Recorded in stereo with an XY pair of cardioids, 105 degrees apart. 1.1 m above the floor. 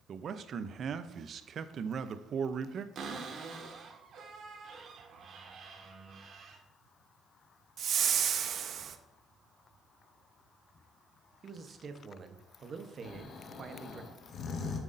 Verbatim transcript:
The western half is kept in rather poor repair. She was a stiff woman, a little faded, quietly dressed.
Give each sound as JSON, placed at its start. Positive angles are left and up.
{"t": 0.1, "sound": "a man speaking", "azimuth_deg": -50, "distance_m": 0.6}
{"t": 3.0, "sound": "a cupboard door", "azimuth_deg": -55, "distance_m": 1.5}
{"t": 7.8, "sound": "a whoosh", "azimuth_deg": -55, "distance_m": 0.6}
{"t": 11.4, "sound": "a man speaking", "azimuth_deg": -40, "distance_m": 1.0}
{"t": 13.0, "sound": "snoring", "azimuth_deg": 60, "distance_m": 1.1}